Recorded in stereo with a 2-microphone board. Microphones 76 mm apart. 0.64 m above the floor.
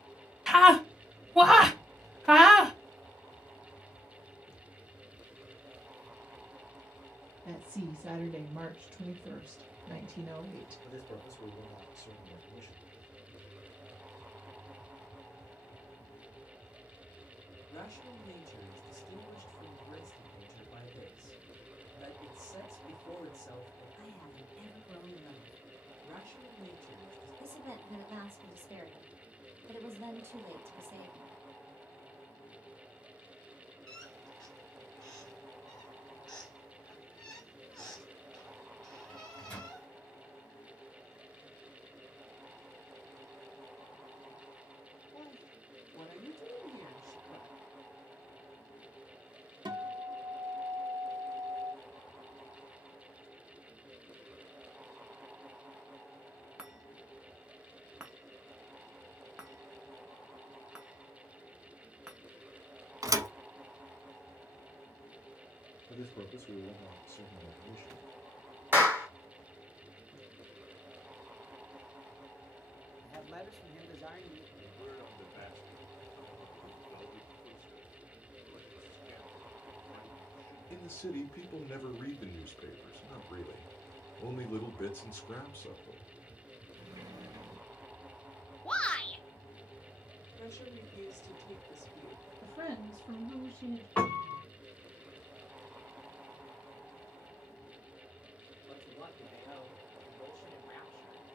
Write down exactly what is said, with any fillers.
Hả? Wow. Hả? At sea, Saturday, March twenty-first, nineteen oh eight. For this purpose, we will not serve the recognition. Rational nature is distinguished from graceful nature by this, that it sets before itself a I haven't ever grown in love. Rational nature is This event had at last been despaired of, but it was then too late to be saved. For this purpose, we will not serve the recognition. I have letters from him desiring me. The word of the master. In the city, people never read the newspapers. Not really. Only little bits and scraps of them. Why? Russia refused to take this view. The friends from whom she had...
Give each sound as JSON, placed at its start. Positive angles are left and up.
{"t": 0.5, "sound": "a scream", "side_deg": -5, "distance_m": 0.6}
{"t": 7.5, "sound": "a woman speaking", "side_deg": -20, "distance_m": 0.8}
{"t": 10.8, "sound": "a man speaking", "side_deg": 45, "distance_m": 2.5}
{"t": 17.7, "sound": "a man speaking", "side_deg": 35, "distance_m": 1.5}
{"t": 24.0, "sound": "a woman speaking", "side_deg": 5, "distance_m": 2.5}
{"t": 26.0, "sound": "a man speaking", "side_deg": 0, "distance_m": 1.6}
{"t": 27.4, "sound": "a woman speaking", "side_deg": -30, "distance_m": 1.3}
{"t": 33.9, "sound": "a squeak", "side_deg": 10, "distance_m": 2.5}
{"t": 39.1, "sound": "a microwave", "side_deg": 15, "distance_m": 1.5}
{"t": 45.1, "sound": "a woman speaking", "side_deg": 45, "distance_m": 0.8}
{"t": 49.6, "sound": "a guitar", "side_deg": -85, "distance_m": 0.5}
{"t": 56.6, "sound": "a chime", "side_deg": -10, "distance_m": 0.7}
{"t": 63.0, "sound": "a thud", "side_deg": -50, "distance_m": 0.7}
{"t": 65.9, "sound": "a man speaking", "side_deg": 35, "distance_m": 0.6}
{"t": 68.7, "sound": "a clap", "side_deg": -25, "distance_m": 1.4}
{"t": 73.0, "sound": "a man speaking", "side_deg": 0, "distance_m": 0.6}
{"t": 74.6, "sound": "a man speaking", "side_deg": 35, "distance_m": 2.0}
{"t": 80.7, "sound": "a man speaking", "side_deg": 25, "distance_m": 0.8}
{"t": 86.8, "sound": "a sliding door", "side_deg": -55, "distance_m": 0.7}
{"t": 88.7, "sound": "a shout", "side_deg": 15, "distance_m": 0.6}
{"t": 90.4, "sound": "a woman speaking", "side_deg": 40, "distance_m": 2.5}
{"t": 92.4, "sound": "a woman speaking", "side_deg": -50, "distance_m": 1.1}
{"t": 94.0, "sound": "a piano", "side_deg": 20, "distance_m": 1.3}
{"t": 98.7, "sound": "a man speaking", "side_deg": 15, "distance_m": 1.1}